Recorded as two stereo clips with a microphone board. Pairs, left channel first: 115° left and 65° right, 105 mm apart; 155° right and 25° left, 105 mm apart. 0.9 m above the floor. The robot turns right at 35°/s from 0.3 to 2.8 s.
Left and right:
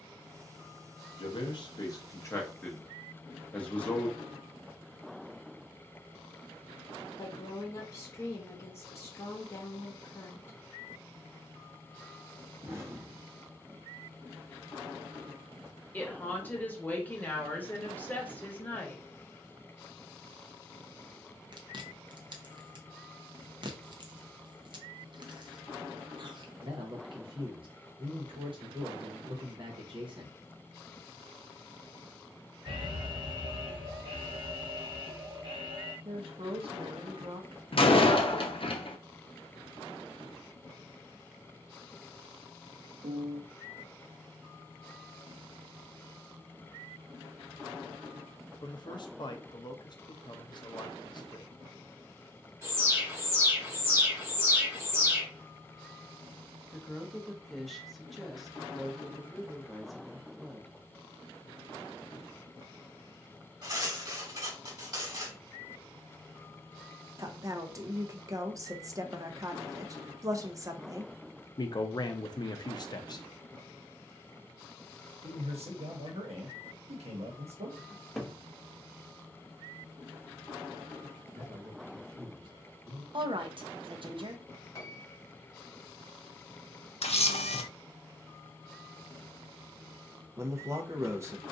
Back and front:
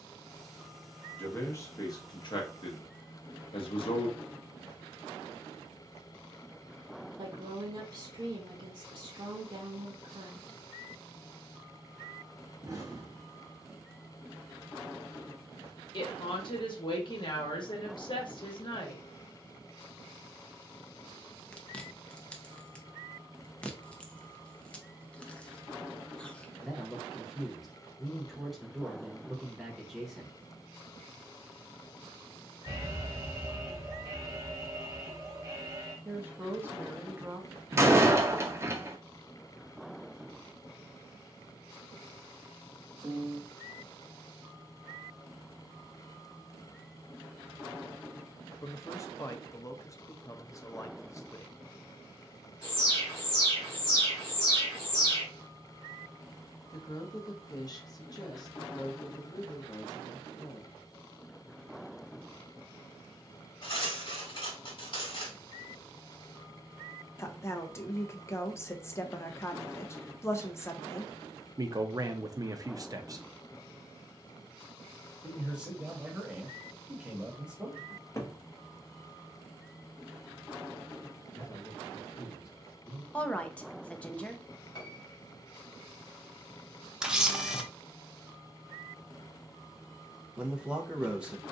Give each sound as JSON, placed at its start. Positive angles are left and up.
{"t": 1.2, "sound": "a man speaking", "azimuth_deg": 130, "distance_m": 0.6}
{"t": 7.2, "sound": "a woman speaking", "azimuth_deg": 55, "distance_m": 0.9}
{"t": 12.6, "sound": "an explosion", "azimuth_deg": -20, "distance_m": 1.0}
{"t": 15.9, "sound": "a woman speaking", "azimuth_deg": -175, "distance_m": 1.0}
{"t": 21.5, "sound": "chewing", "azimuth_deg": -80, "distance_m": 0.6}
{"t": 26.6, "sound": "a man speaking", "azimuth_deg": -65, "distance_m": 1.1}
{"t": 32.7, "sound": "an alarm", "azimuth_deg": -35, "distance_m": 1.4}
{"t": 36.0, "sound": "a woman speaking", "azimuth_deg": -45, "distance_m": 0.7}
{"t": 37.7, "sound": "a door slam", "azimuth_deg": 85, "distance_m": 0.5}
{"t": 43.0, "sound": "a piano", "azimuth_deg": -55, "distance_m": 0.6}
{"t": 48.6, "sound": "a man speaking", "azimuth_deg": 150, "distance_m": 0.5}
{"t": 52.6, "sound": "an alarm", "azimuth_deg": -120, "distance_m": 2.0}
{"t": 56.7, "sound": "a woman speaking", "azimuth_deg": -155, "distance_m": 0.8}
{"t": 63.6, "sound": "cutlery clinking", "azimuth_deg": -120, "distance_m": 1.4}
{"t": 67.2, "sound": "a woman speaking", "azimuth_deg": -105, "distance_m": 0.6}
{"t": 71.6, "sound": "a man speaking", "azimuth_deg": 70, "distance_m": 0.5}
{"t": 75.2, "sound": "a man speaking", "azimuth_deg": -60, "distance_m": 1.1}
{"t": 77.9, "sound": "a cupboard door", "azimuth_deg": -160, "distance_m": 0.7}
{"t": 81.3, "sound": "a man speaking", "azimuth_deg": -55, "distance_m": 1.5}
{"t": 83.1, "sound": "a woman speaking", "azimuth_deg": -80, "distance_m": 0.5}
{"t": 84.8, "sound": "a piano", "azimuth_deg": 160, "distance_m": 1.3}
{"t": 87.0, "sound": "a camera shutter", "azimuth_deg": 105, "distance_m": 0.5}
{"t": 90.4, "sound": "a man speaking", "azimuth_deg": -50, "distance_m": 0.7}